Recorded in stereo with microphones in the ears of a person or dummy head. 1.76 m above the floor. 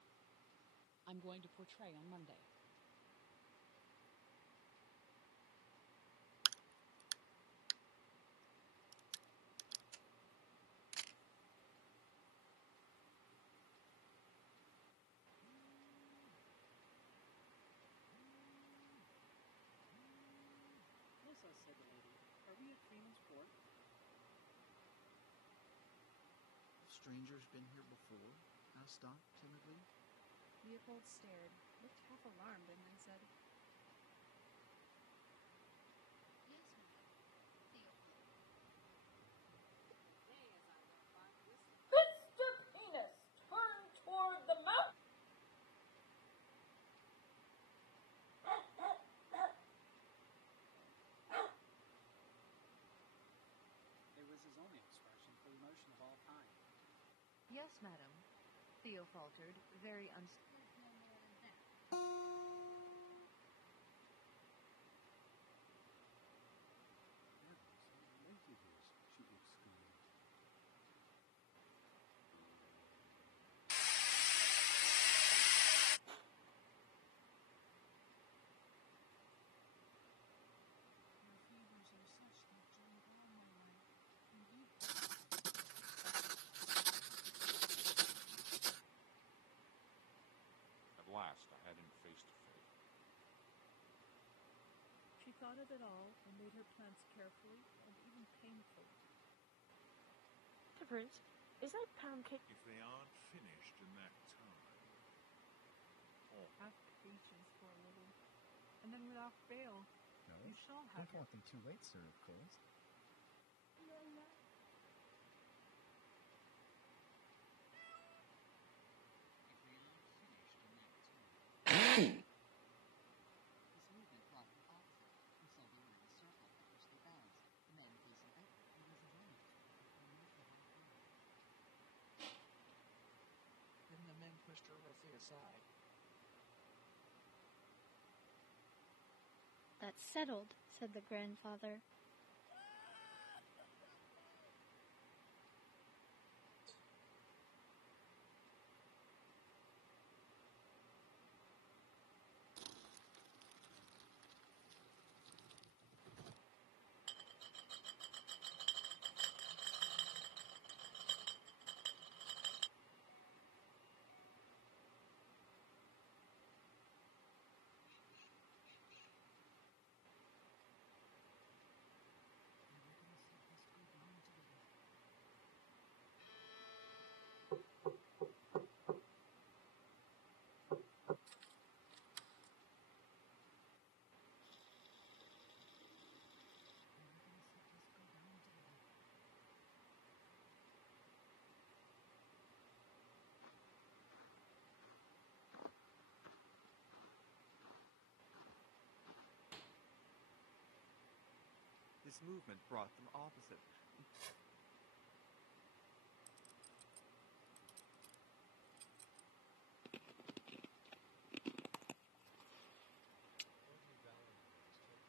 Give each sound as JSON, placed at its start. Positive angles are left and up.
{"t": 1.1, "sound": "a woman speaking", "side_deg": -30}
{"t": 6.5, "sound": "a crack", "side_deg": -80}
{"t": 9.9, "sound": "a camera shutter", "side_deg": -45}
{"t": 15.4, "sound": "a phone buzzing", "side_deg": 70}
{"t": 21.2, "sound": "a man speaking", "side_deg": 40}
{"t": 26.8, "sound": "a man speaking", "side_deg": 75}
{"t": 30.6, "sound": "a woman speaking", "side_deg": -50}
{"t": 36.5, "sound": "a woman speaking", "side_deg": 75}
{"t": 38.2, "sound": "a splash", "side_deg": -75}
{"t": 40.0, "sound": "a woman speaking", "side_deg": -80}
{"t": 41.9, "sound": "a shout", "side_deg": 15}
{"t": 48.4, "sound": "a dog barking", "side_deg": -40}
{"t": 54.1, "sound": "a man speaking", "side_deg": -70}
{"t": 57.5, "sound": "a woman speaking", "side_deg": 10}
{"t": 60.5, "sound": "a woman speaking", "side_deg": 45}
{"t": 61.9, "sound": "a guitar", "side_deg": 70}
{"t": 67.4, "sound": "a man speaking", "side_deg": 60}
{"t": 72.3, "sound": "a guitar", "side_deg": 60}
{"t": 73.7, "sound": "hammering", "side_deg": 45}
{"t": 76.1, "sound": "crushing", "side_deg": -25}
{"t": 81.2, "sound": "a woman speaking", "side_deg": 55}
{"t": 84.8, "sound": "writing", "side_deg": -75}
{"t": 91.0, "sound": "a man speaking", "side_deg": -35}
{"t": 95.2, "sound": "a woman speaking", "side_deg": 35}
{"t": 100.8, "sound": "a woman speaking", "side_deg": -25}
{"t": 102.5, "sound": "a man speaking", "side_deg": -45}
{"t": 106.6, "sound": "a woman speaking", "side_deg": -15}
{"t": 110.3, "sound": "a man speaking", "side_deg": 55}
{"t": 113.8, "sound": "a child speaking", "side_deg": 15}
{"t": 117.7, "sound": "a cat meowing", "side_deg": -40}
{"t": 119.5, "sound": "a man speaking", "side_deg": 50}
{"t": 121.7, "sound": "a drill", "side_deg": -35}
{"t": 123.7, "sound": "a woman speaking", "side_deg": 20}
{"t": 128.7, "sound": "a man speaking", "side_deg": 75}
{"t": 132.2, "sound": "crushing", "side_deg": -40}
{"t": 133.9, "sound": "a woman speaking", "side_deg": -15}
{"t": 139.8, "sound": "a woman speaking", "side_deg": 10}
{"t": 142.5, "sound": "crying", "side_deg": 35}
{"t": 146.7, "sound": "a cowbell", "side_deg": -60}
{"t": 152.6, "sound": "crumpling", "side_deg": -75}
{"t": 157.1, "sound": "a rattle", "side_deg": -35}
{"t": 162.8, "sound": "a chime", "side_deg": 55}
{"t": 167.9, "sound": "a squeak", "side_deg": 55}
{"t": 172.7, "sound": "a woman speaking", "side_deg": 90}
{"t": 176.2, "sound": "a violin", "side_deg": 80}
{"t": 177.5, "sound": "knocking", "side_deg": -45}
{"t": 181.3, "sound": "keys jangling", "side_deg": -65}
{"t": 184.4, "sound": "a running tap", "side_deg": 25}
{"t": 186.9, "sound": "a woman speaking", "side_deg": 85}
{"t": 193.4, "sound": "footsteps", "side_deg": 60}
{"t": 199.5, "sound": "a microwave", "side_deg": -10}
{"t": 202.0, "sound": "a woman speaking", "side_deg": -40}
{"t": 204.1, "sound": "chopping", "side_deg": -60}
{"t": 206.3, "sound": "a clink", "side_deg": -70}
{"t": 209.8, "sound": "chewing", "side_deg": 10}
{"t": 213.7, "sound": "a man speaking", "side_deg": -65}